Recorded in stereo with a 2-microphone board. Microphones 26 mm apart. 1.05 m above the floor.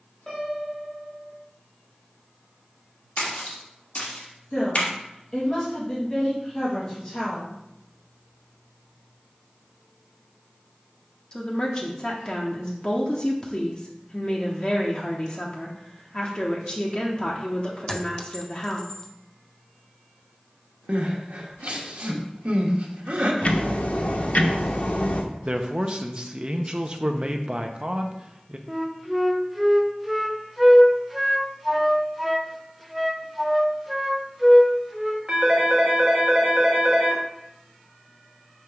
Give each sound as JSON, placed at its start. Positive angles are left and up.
{"t": 0.3, "sound": "a piano", "side_deg": 20, "distance_m": 1.9}
{"t": 3.2, "sound": "a splash", "side_deg": 60, "distance_m": 1.5}
{"t": 4.5, "sound": "a woman speaking", "side_deg": 30, "distance_m": 1.8}
{"t": 11.3, "sound": "a woman speaking", "side_deg": 30, "distance_m": 0.8}
{"t": 17.9, "sound": "a clink", "side_deg": 25, "distance_m": 0.5}
{"t": 20.9, "sound": "crying", "side_deg": -60, "distance_m": 1.0}
{"t": 23.4, "sound": "ticking", "side_deg": 60, "distance_m": 0.7}
{"t": 25.4, "sound": "a man speaking", "side_deg": -40, "distance_m": 0.6}
{"t": 28.7, "sound": "a flute", "side_deg": -5, "distance_m": 0.6}
{"t": 35.3, "sound": "a phone ringing", "side_deg": -55, "distance_m": 1.4}